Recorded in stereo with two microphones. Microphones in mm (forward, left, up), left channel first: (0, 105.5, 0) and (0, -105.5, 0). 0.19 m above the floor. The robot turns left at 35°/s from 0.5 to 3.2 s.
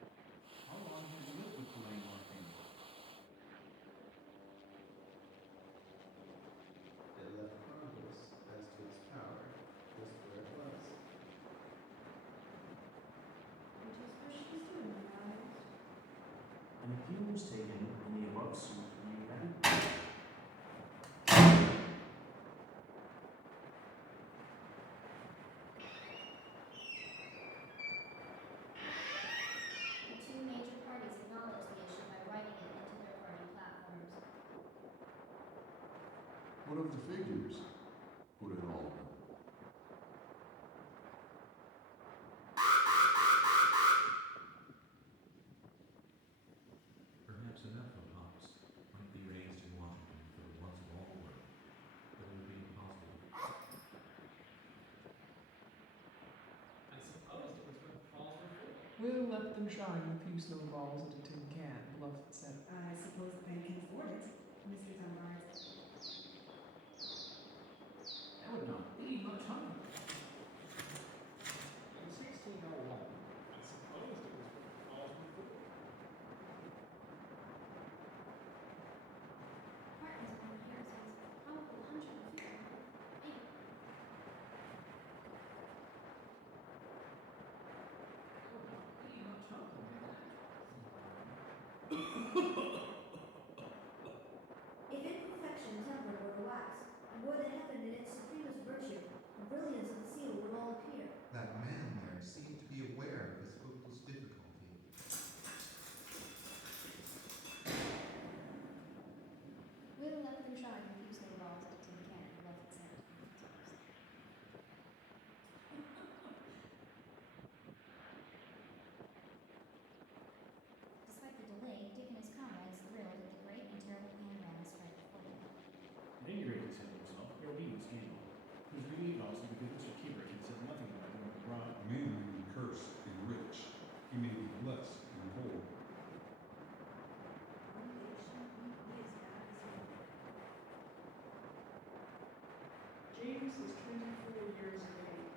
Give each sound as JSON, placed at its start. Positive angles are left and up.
{"t": 0.7, "sound": "a man speaking", "side_deg": 25, "distance_m": 1.3}
{"t": 7.2, "sound": "a man speaking", "side_deg": -40, "distance_m": 1.6}
{"t": 13.8, "sound": "a woman speaking", "side_deg": -20, "distance_m": 1.8}
{"t": 16.8, "sound": "a man speaking", "side_deg": -15, "distance_m": 1.3}
{"t": 19.6, "sound": "a door slam", "side_deg": 0, "distance_m": 0.8}
{"t": 25.8, "sound": "a squeak", "side_deg": 35, "distance_m": 2.5}
{"t": 30.1, "sound": "a woman speaking", "side_deg": -30, "distance_m": 1.3}
{"t": 36.6, "sound": "a man speaking", "side_deg": 0, "distance_m": 1.0}
{"t": 42.6, "sound": "an alarm", "side_deg": -20, "distance_m": 1.1}
{"t": 47.3, "sound": "a man speaking", "side_deg": -15, "distance_m": 1.9}
{"t": 53.3, "sound": "a zipper", "side_deg": -15, "distance_m": 0.8}
{"t": 56.9, "sound": "a man speaking", "side_deg": -20, "distance_m": 1.6}
{"t": 59.0, "sound": "a woman speaking", "side_deg": -5, "distance_m": 1.0}
{"t": 62.7, "sound": "a woman speaking", "side_deg": 40, "distance_m": 2.5}
{"t": 65.5, "sound": "a bird", "side_deg": 0, "distance_m": 0.9}
{"t": 68.4, "sound": "a man speaking", "side_deg": -10, "distance_m": 1.3}
{"t": 69.8, "sound": "scissors", "side_deg": -60, "distance_m": 0.6}
{"t": 71.9, "sound": "a man speaking", "side_deg": -20, "distance_m": 1.2}
{"t": 73.5, "sound": "a man speaking", "side_deg": 30, "distance_m": 1.7}
{"t": 79.9, "sound": "a woman speaking", "side_deg": 15, "distance_m": 2.0}
{"t": 82.4, "sound": "a finger snap", "side_deg": 25, "distance_m": 0.9}
{"t": 88.4, "sound": "a man speaking", "side_deg": -20, "distance_m": 2.0}
{"t": 91.9, "sound": "a cough", "side_deg": -30, "distance_m": 1.4}
{"t": 94.9, "sound": "a woman speaking", "side_deg": 25, "distance_m": 1.9}
{"t": 101.3, "sound": "a man speaking", "side_deg": -15, "distance_m": 1.5}
{"t": 104.9, "sound": "dripping", "side_deg": 65, "distance_m": 3.0}
{"t": 107.7, "sound": "a gunshot", "side_deg": -65, "distance_m": 1.2}
{"t": 110.0, "sound": "a woman speaking", "side_deg": 20, "distance_m": 1.0}
{"t": 115.4, "sound": "a giggle", "side_deg": -20, "distance_m": 2.0}
{"t": 121.1, "sound": "a woman speaking", "side_deg": -15, "distance_m": 1.0}
{"t": 126.2, "sound": "a man speaking", "side_deg": -15, "distance_m": 1.0}
{"t": 131.8, "sound": "a man speaking", "side_deg": -35, "distance_m": 1.3}
{"t": 137.7, "sound": "a woman speaking", "side_deg": 55, "distance_m": 2.0}
{"t": 143.1, "sound": "a woman speaking", "side_deg": 60, "distance_m": 3.0}